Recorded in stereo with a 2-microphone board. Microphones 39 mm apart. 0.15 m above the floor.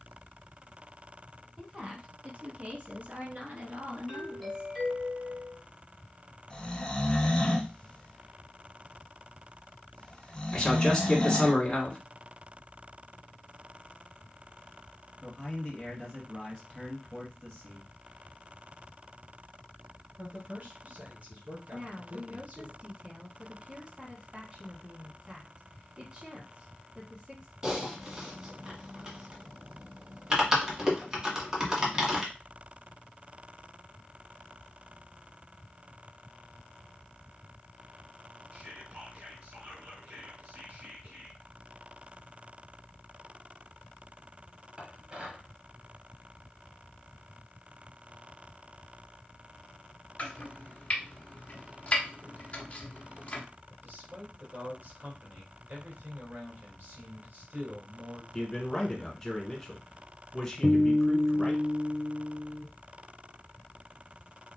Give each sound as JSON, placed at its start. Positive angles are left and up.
{"t": 1.6, "sound": "a woman speaking", "side_deg": -20, "distance_m": 1.1}
{"t": 4.1, "sound": "a doorbell", "side_deg": 5, "distance_m": 2.0}
{"t": 6.5, "sound": "snoring", "side_deg": 25, "distance_m": 0.9}
{"t": 10.5, "sound": "a man speaking", "side_deg": 25, "distance_m": 1.5}
{"t": 15.2, "sound": "a man speaking", "side_deg": 10, "distance_m": 1.0}
{"t": 20.2, "sound": "a man speaking", "side_deg": -30, "distance_m": 2.5}
{"t": 21.7, "sound": "a woman speaking", "side_deg": -15, "distance_m": 1.1}
{"t": 27.6, "sound": "typing on a keyboard", "side_deg": -15, "distance_m": 1.4}
{"t": 38.5, "sound": "whispering", "side_deg": -30, "distance_m": 1.9}
{"t": 44.8, "sound": "dishes clattering", "side_deg": -25, "distance_m": 1.7}
{"t": 50.2, "sound": "chopping", "side_deg": 35, "distance_m": 1.4}
{"t": 53.7, "sound": "a man speaking", "side_deg": -55, "distance_m": 2.5}
{"t": 58.3, "sound": "a man speaking", "side_deg": 15, "distance_m": 1.4}
{"t": 60.6, "sound": "a guitar", "side_deg": -20, "distance_m": 1.1}